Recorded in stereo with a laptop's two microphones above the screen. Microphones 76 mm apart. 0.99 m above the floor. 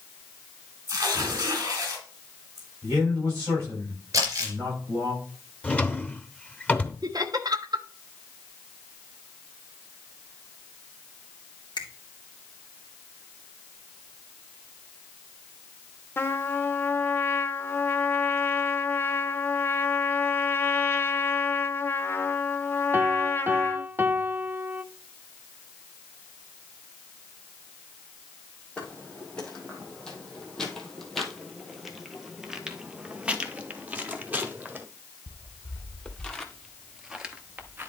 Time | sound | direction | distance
0.9 | tearing paper | 40° right (ahead or behind) | 3 m
2.8 | a man speaking | 30° right (ahead or behind) | 7 m
4.1 | crumpling | 45° right (ahead or behind) | 3.5 m
5.6 | a drawer | 15° left (ahead or behind) | 2 m
7.0 | laughter | 55° right (ahead or behind) | 0.8 m
11.8 | a finger snap | 80° left | 2.5 m
16.2 | a trumpet | 30° left (ahead or behind) | 0.9 m
22.9 | a piano | 25° right (ahead or behind) | 0.6 m
28.8 | footsteps | 10° left (ahead or behind) | 2.5 m
35.3 | footsteps | 15° left (ahead or behind) | 2.5 m